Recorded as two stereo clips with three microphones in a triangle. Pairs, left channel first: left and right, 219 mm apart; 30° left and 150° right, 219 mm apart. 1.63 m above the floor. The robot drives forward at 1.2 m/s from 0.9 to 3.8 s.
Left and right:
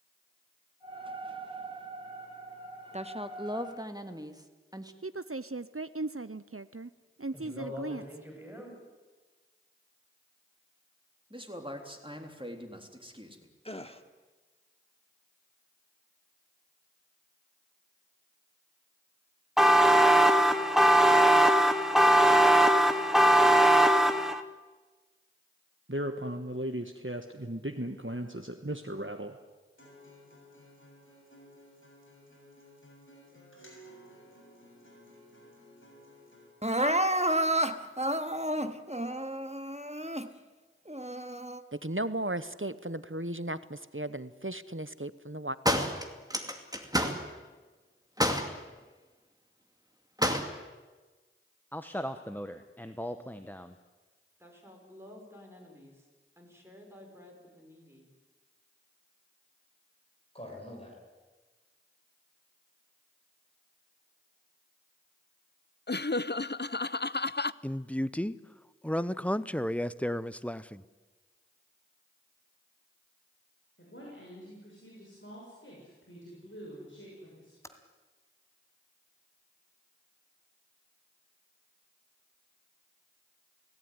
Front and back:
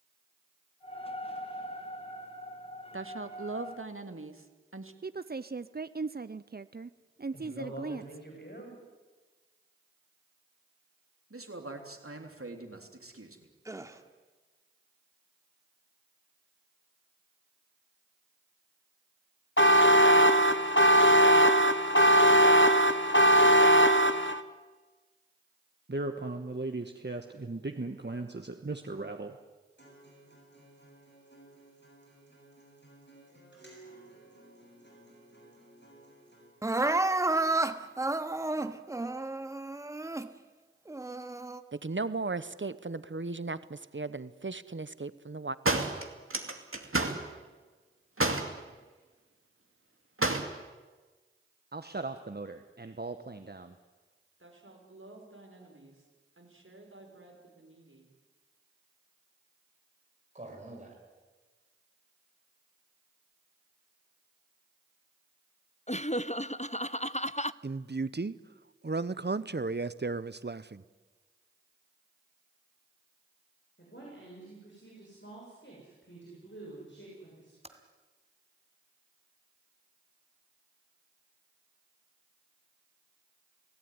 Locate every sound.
2.9 s a woman speaking: 150° right, 1.2 m; by 4.9 s 165° right, 2 m
5.0 s a woman speaking: 100° right, 0.6 m
7.3 s a man speaking: 10° right, 8 m
11.3 s a man speaking: 155° right, 3.5 m
13.7 s a gasp: 140° left, 1.5 m
19.6 s a buzzer: straight ahead, 1.2 m
25.9 s a man speaking: 115° right, 1.3 m
29.8 s a guitar: 65° left, 7 m
36.6 s crying: 90° right, 1.1 m
41.7 s a woman speaking: 115° right, 1.0 m
45.6 s a door slam: 165° right, 2.5 m
51.7 s a man speaking: 170° left, 1.1 m
54.4 s a woman speaking: 170° right, 6.5 m
60.4 s a man speaking: 155° left, 7 m
65.9 s laughter: 75° left, 0.6 m
67.6 s a man speaking: 175° left, 0.8 m
73.8 s a woman speaking: 60° left, 7 m
77.6 s typing on a keyboard: 160° left, 2 m